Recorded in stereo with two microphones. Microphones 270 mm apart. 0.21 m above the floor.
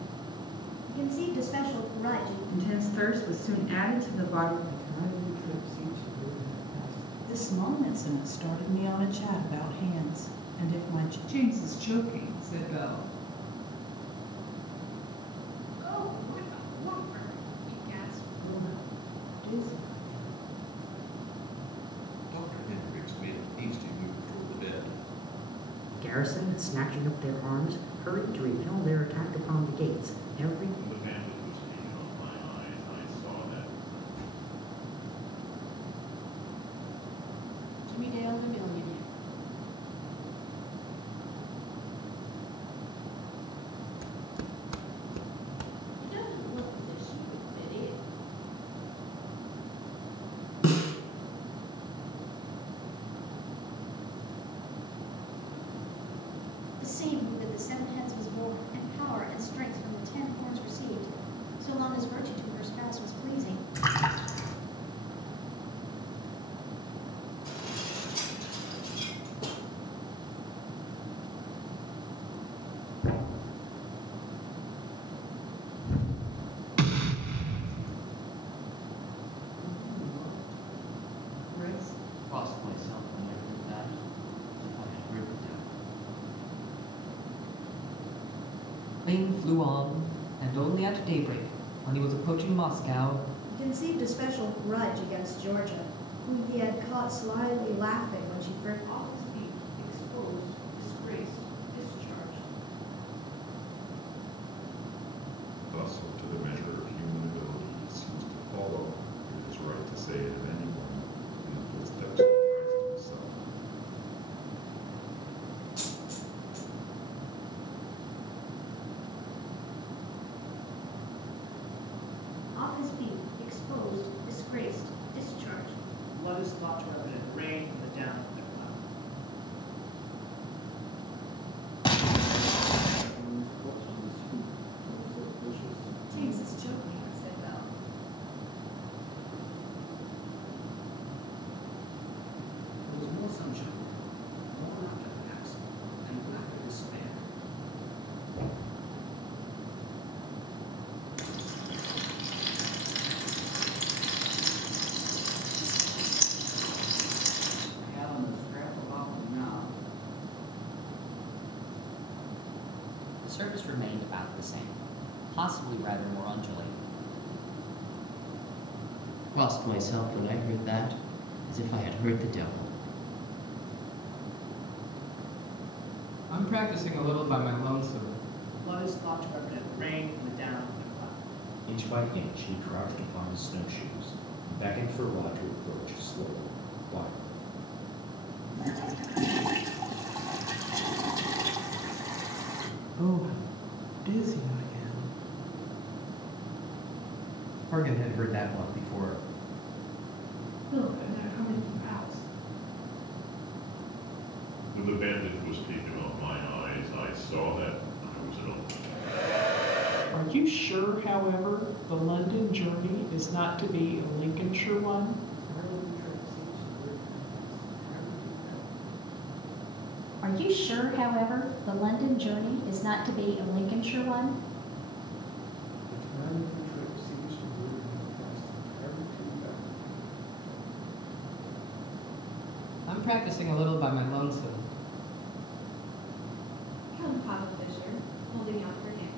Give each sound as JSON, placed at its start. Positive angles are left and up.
{"t": 0.9, "sound": "a woman speaking", "side_deg": 20, "distance_m": 1.1}
{"t": 2.5, "sound": "a woman speaking", "side_deg": 60, "distance_m": 2.5}
{"t": 4.7, "sound": "a man speaking", "side_deg": -25, "distance_m": 2.0}
{"t": 7.3, "sound": "a woman speaking", "side_deg": 25, "distance_m": 1.5}
{"t": 11.3, "sound": "a woman speaking", "side_deg": 40, "distance_m": 1.4}
{"t": 15.8, "sound": "a woman speaking", "side_deg": -35, "distance_m": 1.7}
{"t": 18.4, "sound": "a woman speaking", "side_deg": 60, "distance_m": 2.5}
{"t": 22.3, "sound": "a man speaking", "side_deg": 35, "distance_m": 2.0}
{"t": 25.9, "sound": "a man speaking", "side_deg": -5, "distance_m": 2.5}
{"t": 30.8, "sound": "a man speaking", "side_deg": 10, "distance_m": 4.0}
{"t": 34.1, "sound": "tearing paper", "side_deg": 70, "distance_m": 4.0}
{"t": 37.9, "sound": "a woman speaking", "side_deg": 25, "distance_m": 1.3}
{"t": 44.0, "sound": "footsteps", "side_deg": -50, "distance_m": 0.6}
{"t": 46.0, "sound": "a woman speaking", "side_deg": 60, "distance_m": 3.5}
{"t": 50.6, "sound": "a snare drum", "side_deg": 55, "distance_m": 2.0}
{"t": 56.8, "sound": "a woman speaking", "side_deg": 40, "distance_m": 1.9}
{"t": 63.8, "sound": "a splash", "side_deg": 10, "distance_m": 1.1}
{"t": 67.5, "sound": "dishes clattering", "side_deg": 35, "distance_m": 4.0}
{"t": 73.0, "sound": "a thud", "side_deg": 50, "distance_m": 0.9}
{"t": 76.8, "sound": "an explosion", "side_deg": -70, "distance_m": 0.5}
{"t": 79.6, "sound": "a woman speaking", "side_deg": 10, "distance_m": 3.0}
{"t": 82.3, "sound": "a woman speaking", "side_deg": -5, "distance_m": 1.8}
{"t": 89.1, "sound": "a man speaking", "side_deg": 20, "distance_m": 1.6}
{"t": 93.5, "sound": "a woman speaking", "side_deg": -15, "distance_m": 2.5}
{"t": 98.8, "sound": "a woman speaking", "side_deg": 60, "distance_m": 4.5}
{"t": 105.7, "sound": "a man speaking", "side_deg": -25, "distance_m": 2.0}
{"t": 112.2, "sound": "a piano", "side_deg": 45, "distance_m": 1.2}
{"t": 115.8, "sound": "a dropped coin", "side_deg": 60, "distance_m": 5.0}
{"t": 122.5, "sound": "a woman speaking", "side_deg": 45, "distance_m": 3.5}
{"t": 126.1, "sound": "a man speaking", "side_deg": -35, "distance_m": 1.9}
{"t": 131.8, "sound": "crumpling", "side_deg": 20, "distance_m": 0.7}
{"t": 133.2, "sound": "a man speaking", "side_deg": 20, "distance_m": 3.0}
{"t": 136.1, "sound": "a woman speaking", "side_deg": -10, "distance_m": 3.5}
{"t": 142.9, "sound": "a man speaking", "side_deg": 65, "distance_m": 3.5}
{"t": 148.3, "sound": "a thud", "side_deg": -25, "distance_m": 2.5}
{"t": 151.2, "sound": "frying", "side_deg": -45, "distance_m": 1.6}
{"t": 157.8, "sound": "a man speaking", "side_deg": 45, "distance_m": 4.0}
{"t": 163.2, "sound": "a man speaking", "side_deg": -20, "distance_m": 1.1}
{"t": 169.3, "sound": "a woman speaking", "side_deg": 40, "distance_m": 1.4}
{"t": 176.3, "sound": "a man speaking", "side_deg": -25, "distance_m": 2.0}
{"t": 178.5, "sound": "a man speaking", "side_deg": -30, "distance_m": 1.8}
{"t": 181.7, "sound": "a man speaking", "side_deg": 20, "distance_m": 3.0}
{"t": 188.6, "sound": "a toilet flushing", "side_deg": -10, "distance_m": 0.7}
{"t": 193.0, "sound": "a woman speaking", "side_deg": -10, "distance_m": 1.0}
{"t": 197.7, "sound": "a man speaking", "side_deg": 5, "distance_m": 1.2}
{"t": 200.7, "sound": "a woman speaking", "side_deg": -25, "distance_m": 2.5}
{"t": 204.7, "sound": "a man speaking", "side_deg": 70, "distance_m": 4.5}
{"t": 208.7, "sound": "a hair dryer", "side_deg": 40, "distance_m": 2.5}
{"t": 210.1, "sound": "a woman speaking", "side_deg": 20, "distance_m": 1.5}
{"t": 215.3, "sound": "a man speaking", "side_deg": -10, "distance_m": 4.5}
{"t": 220.2, "sound": "a woman speaking", "side_deg": -20, "distance_m": 1.4}
{"t": 225.9, "sound": "a man speaking", "side_deg": 30, "distance_m": 3.0}
{"t": 232.9, "sound": "a man speaking", "side_deg": 20, "distance_m": 1.3}
{"t": 236.9, "sound": "a woman speaking", "side_deg": -15, "distance_m": 4.0}